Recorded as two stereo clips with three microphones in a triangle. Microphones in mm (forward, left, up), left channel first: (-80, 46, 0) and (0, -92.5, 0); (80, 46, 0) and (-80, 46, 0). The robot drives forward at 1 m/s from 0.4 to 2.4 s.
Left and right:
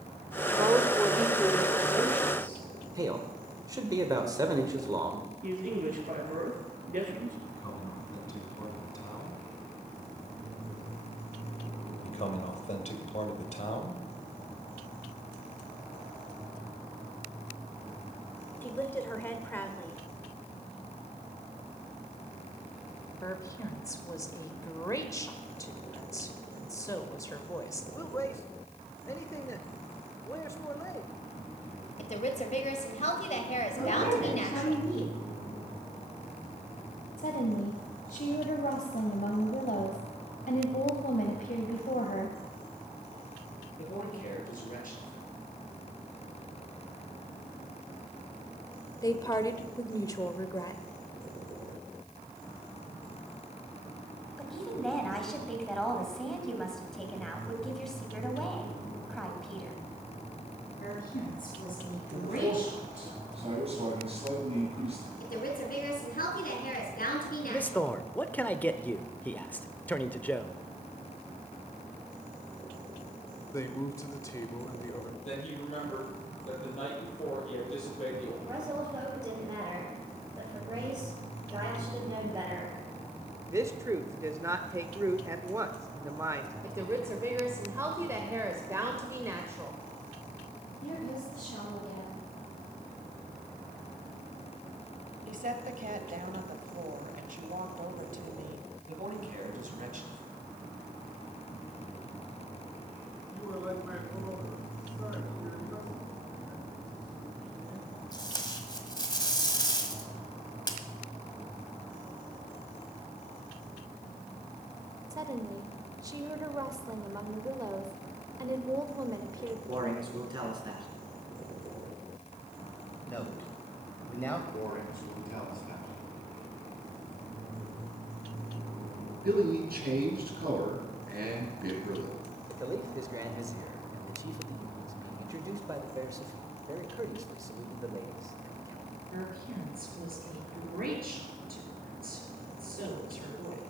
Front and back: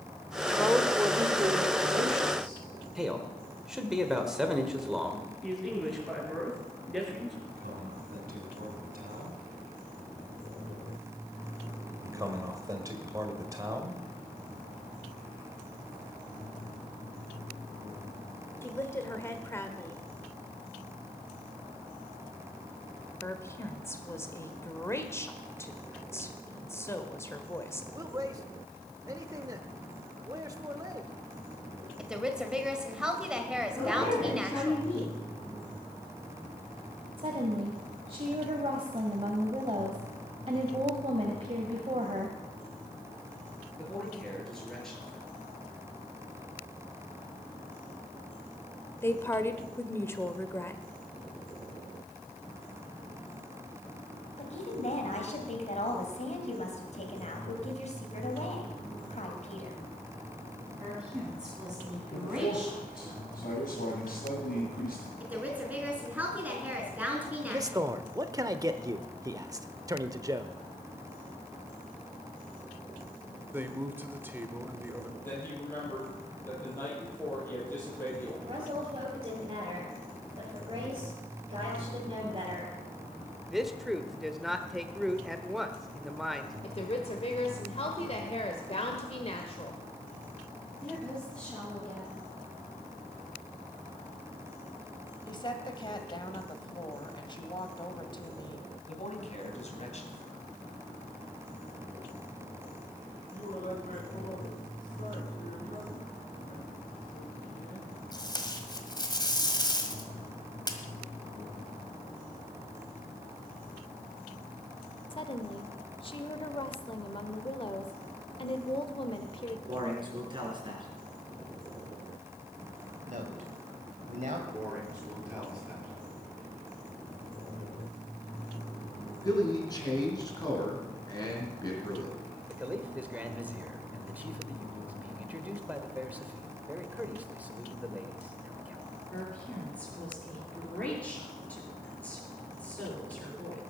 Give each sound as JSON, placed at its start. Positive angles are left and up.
{"t": 0.5, "sound": "a woman speaking", "azimuth_deg": -70, "distance_m": 1.3}
{"t": 3.0, "sound": "a man speaking", "azimuth_deg": -95, "distance_m": 1.5}
{"t": 5.4, "sound": "a man speaking", "azimuth_deg": -90, "distance_m": 5.0}
{"t": 7.5, "sound": "a man speaking", "azimuth_deg": -170, "distance_m": 3.0}
{"t": 12.0, "sound": "a man speaking", "azimuth_deg": 120, "distance_m": 2.0}
{"t": 18.6, "sound": "a woman speaking", "azimuth_deg": 55, "distance_m": 1.6}
{"t": 23.2, "sound": "a woman speaking", "azimuth_deg": 65, "distance_m": 1.5}
{"t": 27.9, "sound": "a man speaking", "azimuth_deg": 160, "distance_m": 0.8}
{"t": 32.0, "sound": "a woman speaking", "azimuth_deg": 95, "distance_m": 2.0}
{"t": 33.7, "sound": "a woman speaking", "azimuth_deg": 80, "distance_m": 8.0}
{"t": 37.2, "sound": "a woman speaking", "azimuth_deg": 135, "distance_m": 1.8}
{"t": 43.8, "sound": "a man speaking", "azimuth_deg": 85, "distance_m": 6.0}
{"t": 49.0, "sound": "a woman speaking", "azimuth_deg": 65, "distance_m": 1.1}
{"t": 54.4, "sound": "a woman speaking", "azimuth_deg": 35, "distance_m": 2.5}
{"t": 60.8, "sound": "a woman speaking", "azimuth_deg": 95, "distance_m": 3.5}
{"t": 62.1, "sound": "a man speaking", "azimuth_deg": -15, "distance_m": 3.0}
{"t": 65.2, "sound": "a woman speaking", "azimuth_deg": 100, "distance_m": 4.0}
{"t": 67.5, "sound": "a man speaking", "azimuth_deg": -175, "distance_m": 0.8}
{"t": 73.5, "sound": "a man speaking", "azimuth_deg": 130, "distance_m": 1.2}
{"t": 75.2, "sound": "a man speaking", "azimuth_deg": 75, "distance_m": 9.5}
{"t": 78.4, "sound": "a woman speaking", "azimuth_deg": -130, "distance_m": 5.5}
{"t": 83.5, "sound": "a man speaking", "azimuth_deg": -95, "distance_m": 0.9}
{"t": 86.6, "sound": "a woman speaking", "azimuth_deg": 5, "distance_m": 1.5}
{"t": 90.8, "sound": "a woman speaking", "azimuth_deg": 85, "distance_m": 9.5}
{"t": 95.3, "sound": "a woman speaking", "azimuth_deg": -55, "distance_m": 1.9}
{"t": 98.9, "sound": "a man speaking", "azimuth_deg": -35, "distance_m": 3.0}
{"t": 103.3, "sound": "a man speaking", "azimuth_deg": 25, "distance_m": 5.5}
{"t": 108.1, "sound": "tape being pulled", "azimuth_deg": 60, "distance_m": 1.7}
{"t": 115.1, "sound": "a woman speaking", "azimuth_deg": -15, "distance_m": 1.0}
{"t": 119.7, "sound": "a man speaking", "azimuth_deg": -120, "distance_m": 4.5}
{"t": 123.1, "sound": "a man speaking", "azimuth_deg": -165, "distance_m": 2.5}
{"t": 124.5, "sound": "a man speaking", "azimuth_deg": 100, "distance_m": 6.5}
{"t": 129.2, "sound": "a man speaking", "azimuth_deg": -65, "distance_m": 4.0}
{"t": 132.5, "sound": "a man speaking", "azimuth_deg": -110, "distance_m": 1.5}
{"t": 139.1, "sound": "a woman speaking", "azimuth_deg": -80, "distance_m": 6.0}